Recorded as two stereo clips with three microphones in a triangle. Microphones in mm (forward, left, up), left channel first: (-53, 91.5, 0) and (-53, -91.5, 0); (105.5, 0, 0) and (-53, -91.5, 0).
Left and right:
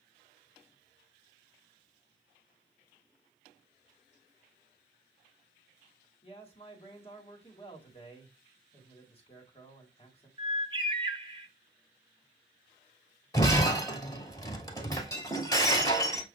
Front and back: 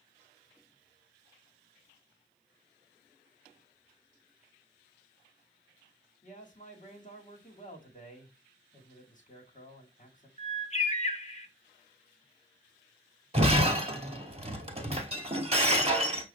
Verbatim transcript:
Yes, my brains aren't working well today, admitted the Scarecrow in accent.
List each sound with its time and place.
6.2 s a man speaking: 45° left, 1.5 m
10.4 s a bird: 25° right, 0.8 m
13.3 s breaking glass: 160° left, 1.0 m